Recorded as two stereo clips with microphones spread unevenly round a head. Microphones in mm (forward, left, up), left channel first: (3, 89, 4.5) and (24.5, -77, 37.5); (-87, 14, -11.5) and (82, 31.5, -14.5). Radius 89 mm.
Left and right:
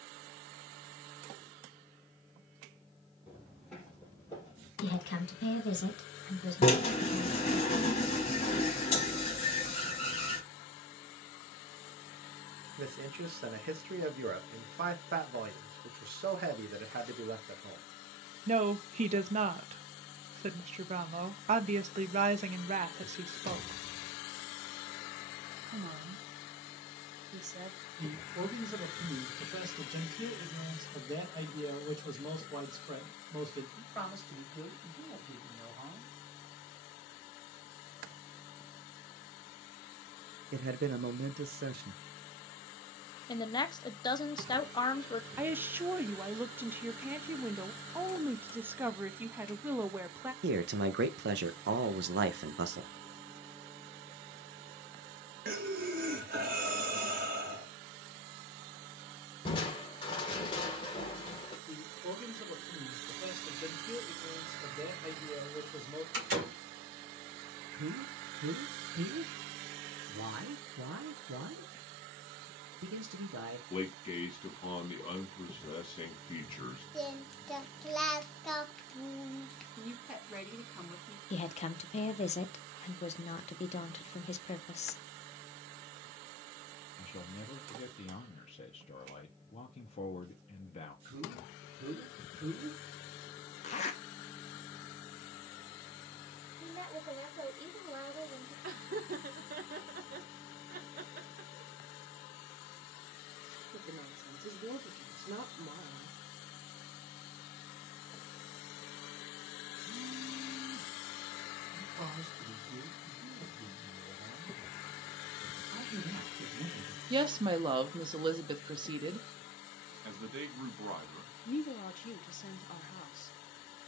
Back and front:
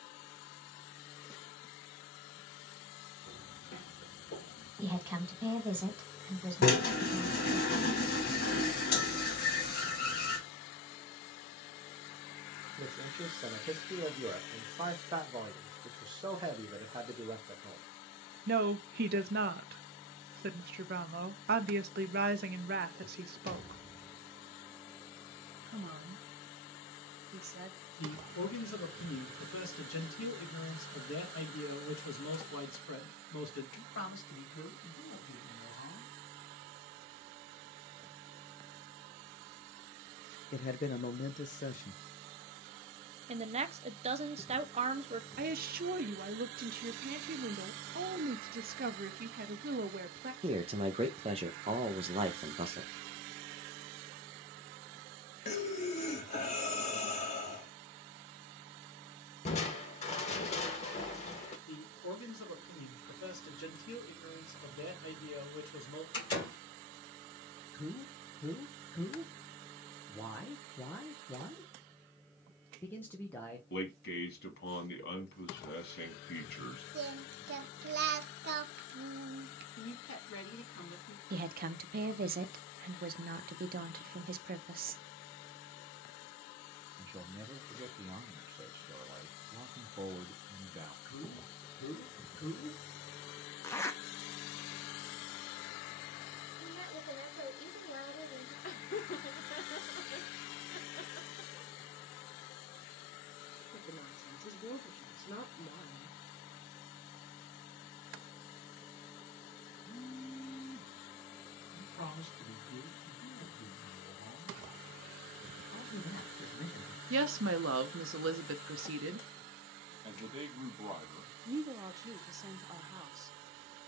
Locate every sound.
3.3 s footsteps: 160° right, 2.5 m; by 4.7 s 165° left, 2 m
4.8 s a woman speaking: 85° left, 1.5 m
6.6 s a drill: 155° left, 1.6 m
12.8 s a man speaking: 55° right, 0.9 m
18.5 s a woman speaking: 35° right, 0.6 m
23.5 s a thud: 110° right, 2.0 m
25.7 s a woman speaking: 35° right, 1.1 m
28.0 s a man speaking: 150° right, 1.8 m
33.8 s a man speaking: 170° right, 2.5 m
40.5 s a man speaking: 125° right, 0.5 m
43.3 s a woman speaking: 50° left, 0.5 m
45.4 s a woman speaking: straight ahead, 0.6 m
50.4 s a man speaking: 55° right, 0.6 m
55.5 s breathing: 120° right, 1.0 m
59.5 s crushing: 165° left, 1.1 m
61.7 s a man speaking: 160° right, 2.5 m
66.1 s a door slam: 110° right, 2.5 m
67.7 s a man speaking: 95° right, 0.8 m
73.7 s a man speaking: 165° left, 1.8 m
76.9 s singing: 5° left, 0.6 m
79.8 s a woman speaking: 170° right, 1.7 m
81.3 s a woman speaking: 45° left, 0.6 m
87.0 s a man speaking: 75° left, 0.7 m
91.0 s a man speaking: 130° right, 2.5 m
93.6 s a zipper: 125° left, 0.6 m
96.6 s a woman speaking: 155° right, 2.5 m
98.6 s laughter: 125° right, 0.8 m
103.7 s a woman speaking: 125° right, 2 m
109.8 s a phone buzzing: 95° right, 1.6 m
111.7 s a man speaking: 140° right, 1.4 m
115.7 s a man speaking: 140° right, 1.6 m
117.1 s a woman speaking: 15° right, 0.7 m
120.0 s a man speaking: 60° right, 1.3 m
121.5 s a woman speaking: 75° left, 0.7 m